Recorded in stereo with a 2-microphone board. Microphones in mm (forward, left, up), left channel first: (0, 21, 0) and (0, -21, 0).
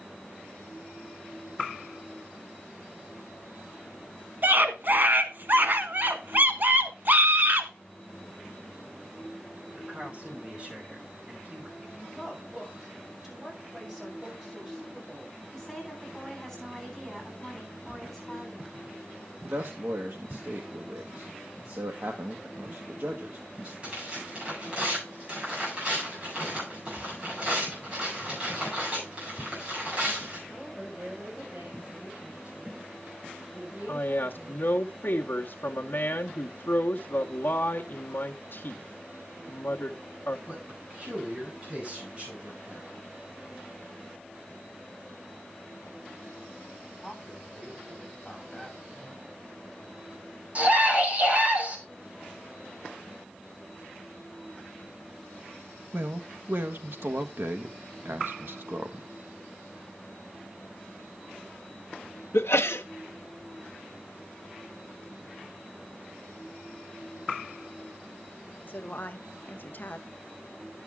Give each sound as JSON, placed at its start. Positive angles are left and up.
{"t": 4.4, "sound": "a scream", "side_deg": -50, "distance_m": 1.3}
{"t": 9.8, "sound": "a man speaking", "side_deg": -25, "distance_m": 7.0}
{"t": 11.8, "sound": "a woman speaking", "side_deg": -5, "distance_m": 7.5}
{"t": 15.5, "sound": "a woman speaking", "side_deg": 5, "distance_m": 9.0}
{"t": 19.4, "sound": "a man speaking", "side_deg": -70, "distance_m": 1.3}
{"t": 23.5, "sound": "tearing paper", "side_deg": -25, "distance_m": 8.0}
{"t": 30.5, "sound": "a woman speaking", "side_deg": -30, "distance_m": 7.5}
{"t": 33.9, "sound": "a woman speaking", "side_deg": 65, "distance_m": 1.1}
{"t": 40.5, "sound": "a man speaking", "side_deg": -25, "distance_m": 7.5}
{"t": 47.0, "sound": "a man speaking", "side_deg": 0, "distance_m": 6.0}
{"t": 50.5, "sound": "a scream", "side_deg": -35, "distance_m": 4.5}
{"t": 55.9, "sound": "a man speaking", "side_deg": -65, "distance_m": 1.2}
{"t": 62.3, "sound": "a sneeze", "side_deg": 90, "distance_m": 0.9}
{"t": 68.7, "sound": "a woman speaking", "side_deg": 50, "distance_m": 0.9}